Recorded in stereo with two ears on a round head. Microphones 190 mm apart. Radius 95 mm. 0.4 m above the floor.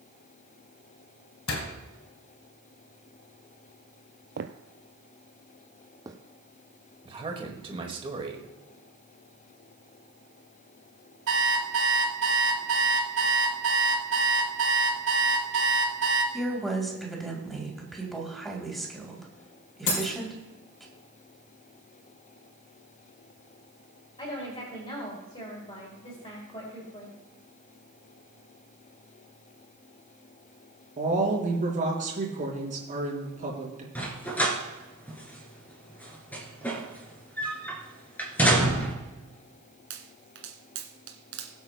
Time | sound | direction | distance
1.5 | a door slam | 70° left (ahead or behind) | 1.8 m
4.4 | footsteps | 55° right (ahead or behind) | 0.7 m
7.0 | a man speaking | 25° right (ahead or behind) | 1.7 m
11.3 | an alarm clock | 85° right | 4 m
16.3 | a woman speaking | centre (ahead or behind) | 2.5 m
19.9 | breaking glass | 70° left (ahead or behind) | 4.5 m
24.2 | a woman speaking | 25° left (ahead or behind) | 2 m
31.0 | a woman speaking | 40° right (ahead or behind) | 3.5 m
34.0 | a dog barking | 10° left (ahead or behind) | 2.5 m
39.9 | a pop | 60° right (ahead or behind) | 1.6 m